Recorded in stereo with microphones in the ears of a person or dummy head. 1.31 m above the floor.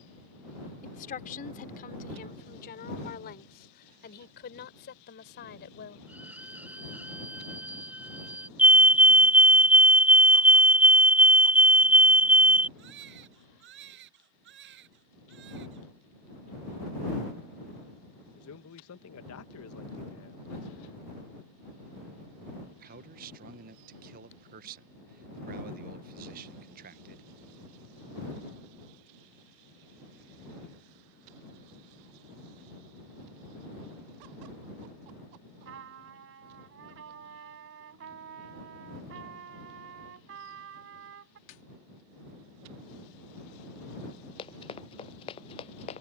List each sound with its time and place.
0.8 s a woman speaking: 40° left (ahead or behind); by 6.0 s 55° left (ahead or behind)
6.1 s a violin: 10° right (ahead or behind)
8.6 s a fire alarm: 5° right (ahead or behind)
12.8 s a baby crying: 60° right (ahead or behind)
18.4 s a man speaking: 75° left (ahead or behind)
22.7 s a man speaking: 45° right (ahead or behind)
35.6 s a trumpet: 65° right (ahead or behind)
41.5 s a snare drum: 60° left (ahead or behind)
44.4 s running footsteps: 25° left (ahead or behind); by 46.0 s 30° left (ahead or behind)